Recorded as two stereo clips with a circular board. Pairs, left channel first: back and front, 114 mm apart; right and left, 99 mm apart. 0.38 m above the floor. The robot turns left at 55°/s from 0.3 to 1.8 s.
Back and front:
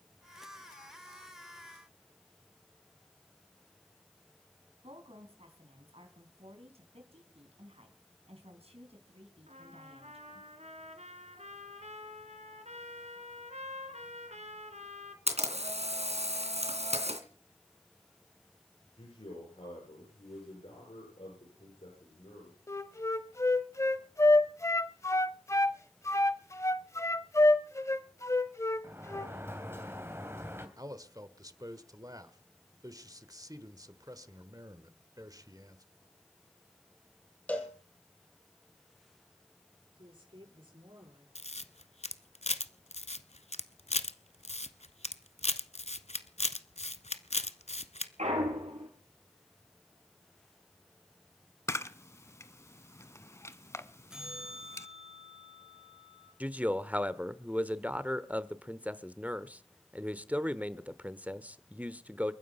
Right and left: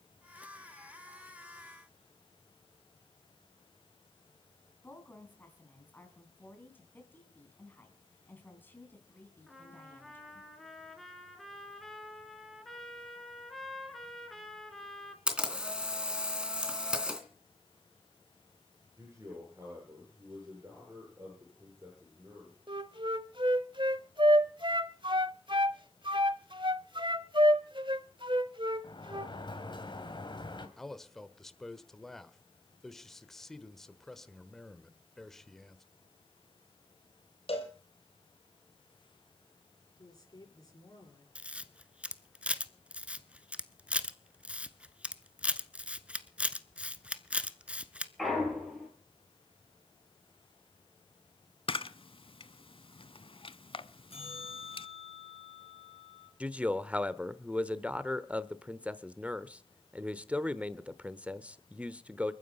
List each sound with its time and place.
4.8 s a woman speaking: 20° right, 3.5 m
9.5 s a trumpet: straight ahead, 3 m
15.3 s a camera shutter: 10° left, 2.5 m
19.0 s a man speaking: 150° left, 8.5 m
22.7 s a flute: 120° left, 1.0 m
28.8 s a sliding door: 65° right, 2.5 m
30.8 s a man speaking: 5° right, 1.2 m
37.5 s a cowbell: 105° right, 4 m
40.0 s a woman speaking: 40° right, 7.5 m
41.4 s a camera shutter: 170° left, 1.0 m
48.2 s a clunk: straight ahead, 5.5 m
51.7 s a camera shutter: 115° right, 0.7 m
54.1 s a bell: 85° right, 4.5 m
56.4 s a man speaking: 45° left, 0.9 m